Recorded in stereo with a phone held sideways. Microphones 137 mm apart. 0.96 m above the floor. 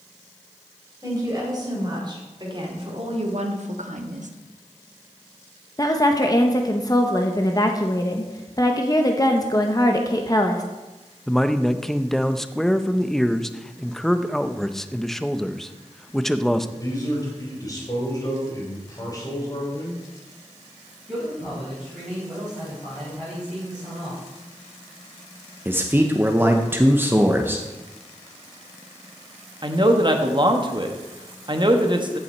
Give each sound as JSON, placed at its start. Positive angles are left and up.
{"t": 1.0, "sound": "a woman speaking", "side_deg": -30, "distance_m": 4.0}
{"t": 5.8, "sound": "a woman speaking", "side_deg": 30, "distance_m": 0.8}
{"t": 11.3, "sound": "a man speaking", "side_deg": 5, "distance_m": 0.5}
{"t": 16.8, "sound": "a man speaking", "side_deg": 30, "distance_m": 3.5}
{"t": 21.1, "sound": "a man speaking", "side_deg": -5, "distance_m": 5.0}
{"t": 25.6, "sound": "a man speaking", "side_deg": -15, "distance_m": 0.7}
{"t": 29.6, "sound": "a man speaking", "side_deg": -40, "distance_m": 1.0}